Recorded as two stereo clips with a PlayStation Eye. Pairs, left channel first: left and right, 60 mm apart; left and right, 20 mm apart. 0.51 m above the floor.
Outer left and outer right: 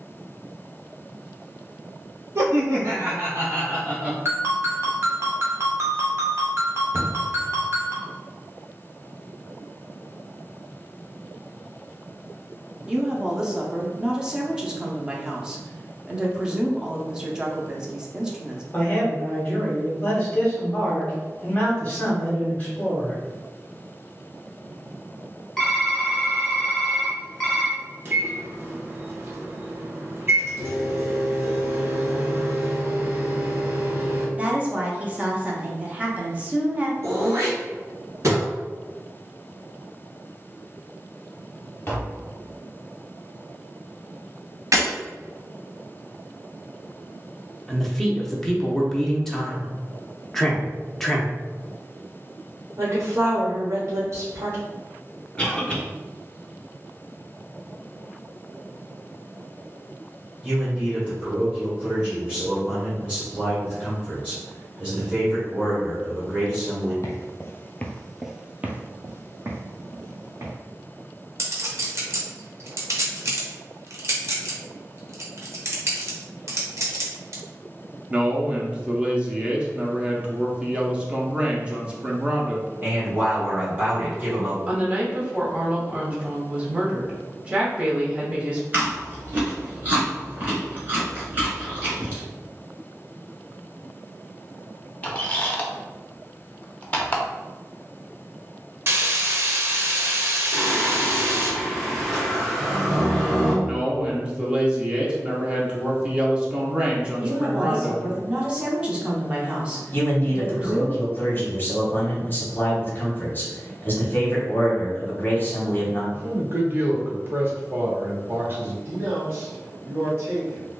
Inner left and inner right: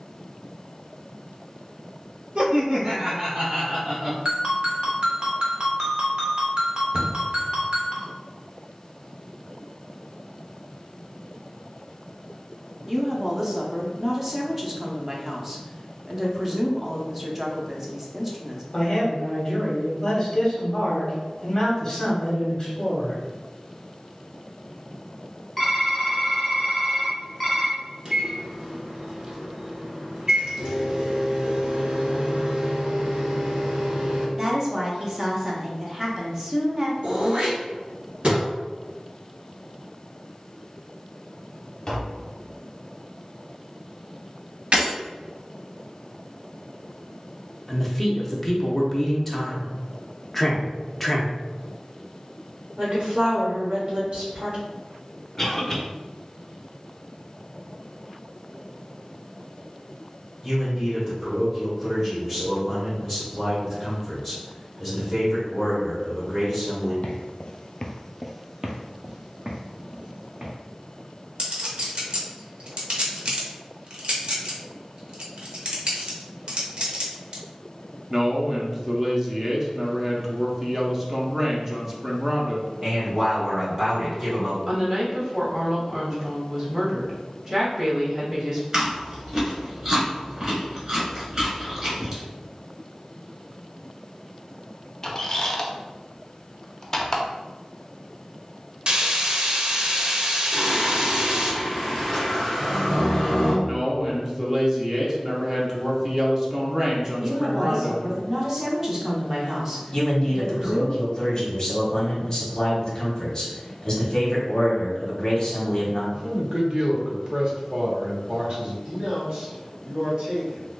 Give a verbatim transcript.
You have all the supper, not a sandwich has come to my house, and I presume all of Mister Jockobinski's instruments. I have, my jury. Let us disembark and mount the summit and explore. That is why he saw something that happened soon after. And the feet of the people were beating time. Tramp, tramp. Like a flower, her red lips parted. You indeed of the parochial clergy are so abundantly supplied with comforts, as the favorite orator of a great assembly. No, and the Lazy Eight never had to work the Yellowstone Range on spring roundup. And while we're about it, give him a... On the night before Arnold Armstrong was murdered, Jack Bailey had made his... The Lazy Eight never had to work the Yellowstone Range on you spring roundup. Supper, not a sandwich has come to my house. You indeed of the parochial clergy are so abundantly supplied with comforts, as the favorite orator of a great assembly of non... I found a good deal of compressed fodder and boxes of... Denounce. You are taken.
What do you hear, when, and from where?
2.4 s laughter: 50° right (ahead or behind), 1.3 m; by 4.2 s 30° right (ahead or behind), 2 m
4.2 s a ringtone: 45° right (ahead or behind), 1.1 m
6.9 s an explosion: 15° left (ahead or behind), 1.0 m
12.9 s a woman speaking: 15° right (ahead or behind), 0.7 m
18.7 s a man speaking: 25° left (ahead or behind), 1.6 m
25.6 s typing on a keyboard: 10° left (ahead or behind), 0.9 m
28.1 s a microwave: 40° right (ahead or behind), 0.9 m
34.4 s a woman speaking: 25° right (ahead or behind), 0.8 m
37.0 s throat clearing: 60° right (ahead or behind), 1.8 m
41.9 s tapping: 40° left (ahead or behind), 0.8 m
44.7 s breaking glass: 70° right (ahead or behind), 1.6 m
47.7 s a man speaking: 5° left (ahead or behind), 0.8 m
52.8 s a woman speaking: 55° right (ahead or behind), 1.2 m
55.4 s a cough: 20° left (ahead or behind), 1.0 m
60.4 s a man speaking: 20° right (ahead or behind), 1.5 m
67.0 s footsteps: 55° left (ahead or behind), 0.8 m; by 70.5 s 55° right (ahead or behind), 1.7 m
71.4 s a clink: 50° right (ahead or behind), 0.9 m
78.1 s a man speaking: 20° right (ahead or behind), 0.7 m
82.8 s a man speaking: 30° right (ahead or behind), 1.7 m
84.7 s a woman speaking: 20° right (ahead or behind), 1.1 m
88.7 s chewing: 35° right (ahead or behind), 1.9 m
92.0 s an explosion: 70° right (ahead or behind), 1.0 m
95.0 s a squeak: 25° left (ahead or behind), 0.5 m
98.9 s frying: 45° right (ahead or behind), 0.6 m
100.5 s singing: centre (ahead or behind), 1.3 m
103.7 s a man speaking: 15° right (ahead or behind), 0.7 m
107.2 s a woman speaking: 20° right (ahead or behind), 1.0 m
109.9 s a man speaking: 35° left (ahead or behind), 1.0 m
116.1 s a man speaking: 40° right (ahead or behind), 1.0 m
118.8 s a man speaking: 40° right (ahead or behind), 1.0 m